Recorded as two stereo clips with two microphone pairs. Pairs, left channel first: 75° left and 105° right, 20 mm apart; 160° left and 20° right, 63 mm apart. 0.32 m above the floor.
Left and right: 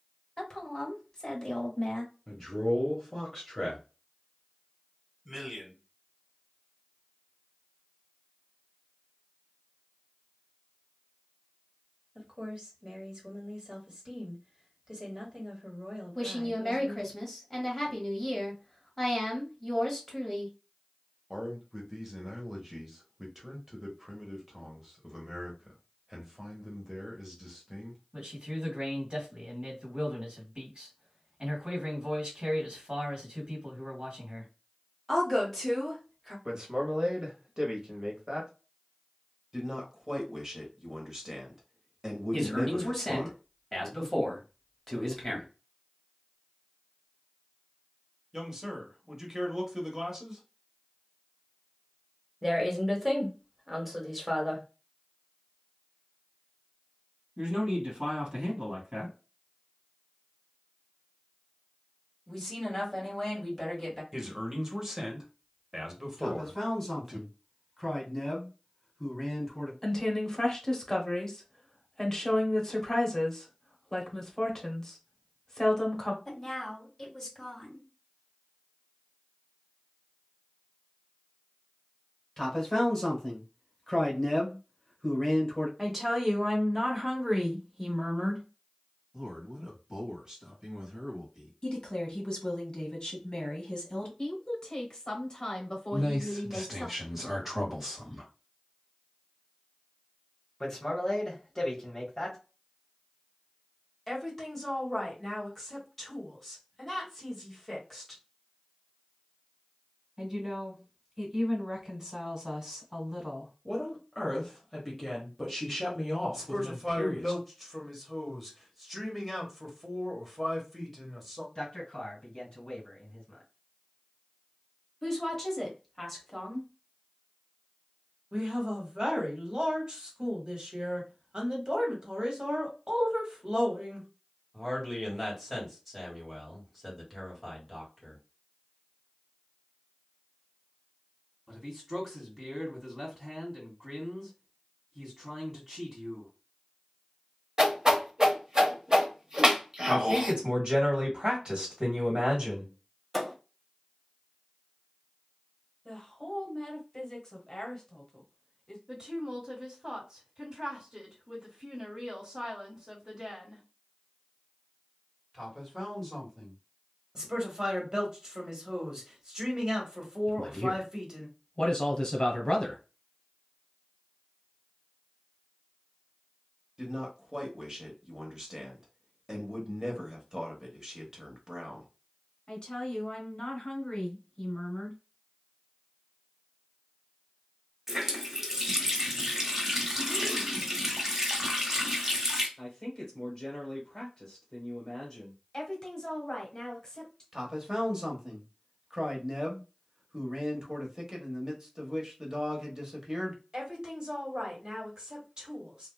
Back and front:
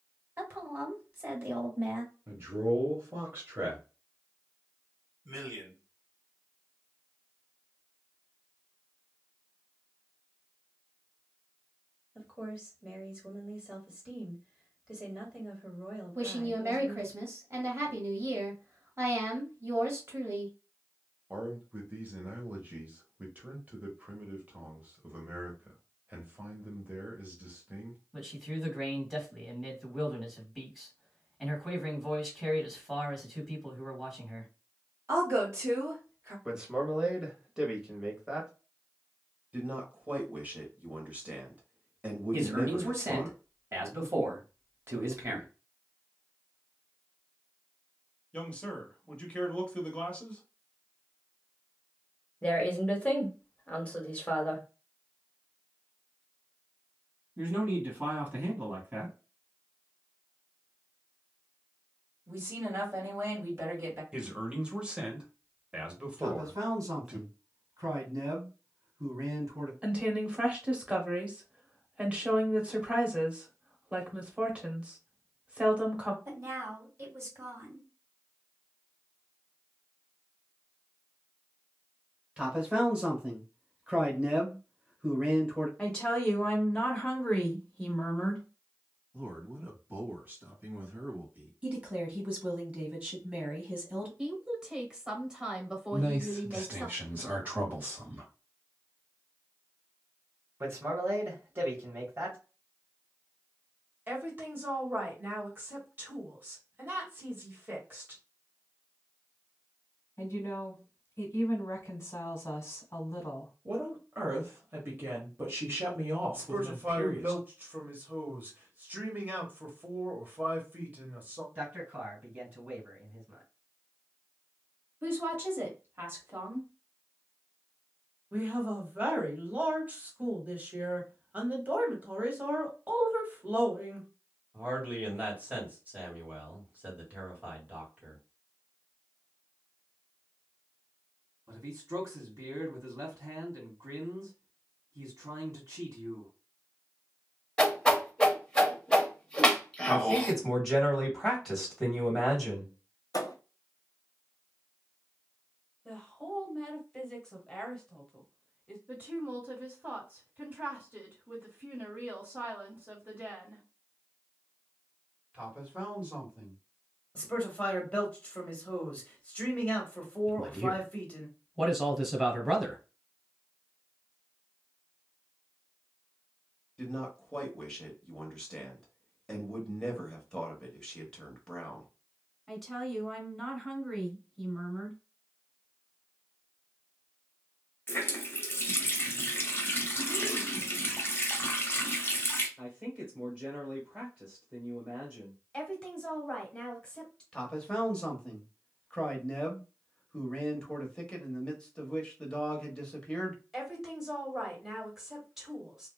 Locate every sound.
0.4 s a woman speaking: 20° left, 2 m
2.3 s a man speaking: straight ahead, 1.2 m
5.2 s a man speaking: 35° right, 1.6 m
12.2 s a woman speaking: 90° right, 1.7 m
16.1 s a woman speaking: straight ahead, 1.5 m
21.3 s a man speaking: 50° right, 0.9 m
28.1 s a man speaking: 110° right, 2 m
35.1 s a woman speaking: 15° right, 1.9 m
36.5 s a man speaking: 95° right, 1.1 m
39.5 s a man speaking: 65° right, 1.1 m
42.3 s a man speaking: straight ahead, 1.5 m
48.3 s a man speaking: 150° right, 1.0 m
52.4 s a woman speaking: 175° right, 1.2 m
57.4 s a man speaking: 80° right, 1.7 m
62.3 s a woman speaking: 10° left, 2.0 m
64.1 s a man speaking: 80° right, 0.9 m
66.2 s a man speaking: 10° right, 2 m
69.8 s a woman speaking: 35° left, 1.0 m
76.2 s a woman speaking: 5° left, 2 m
82.4 s a man speaking: 35° left, 1.4 m
85.8 s a woman speaking: 160° right, 0.9 m
89.1 s a man speaking: 70° right, 1.7 m
91.6 s a woman speaking: 40° left, 1.6 m
94.2 s a woman speaking: 55° left, 1.1 m
95.9 s a man speaking: 45° right, 1.4 m
100.6 s a man speaking: 5° left, 1.5 m
104.1 s a woman speaking: straight ahead, 1.5 m
110.2 s a woman speaking: 160° right, 1.4 m
113.7 s a woman speaking: 5° right, 1.1 m
116.3 s a man speaking: 20° right, 1.2 m
121.5 s a man speaking: 35° left, 2 m
125.0 s a woman speaking: 5° left, 1.2 m
128.3 s a woman speaking: 80° right, 1.3 m
134.5 s a man speaking: 25° right, 1.5 m
141.5 s a man speaking: 25° right, 2 m
147.6 s a whoosh: 135° right, 0.9 m
149.9 s a man speaking: 110° right, 1.9 m
153.1 s a thud: 165° left, 0.9 m
155.8 s a woman speaking: 95° left, 1.0 m
158.9 s a woman speaking: 60° right, 1.6 m
165.3 s a man speaking: 15° right, 1.5 m
167.2 s a man speaking: 145° right, 1.3 m
170.3 s a man speaking: 65° left, 1.1 m
176.8 s a man speaking: 135° right, 1.1 m
182.5 s a woman speaking: 75° left, 1.1 m
187.9 s a running tap: 165° right, 1.0 m
192.6 s a man speaking: 30° left, 1.4 m
195.5 s a woman speaking: 100° left, 1.0 m
197.3 s a man speaking: 140° right, 1.0 m
203.5 s a woman speaking: 105° right, 1.8 m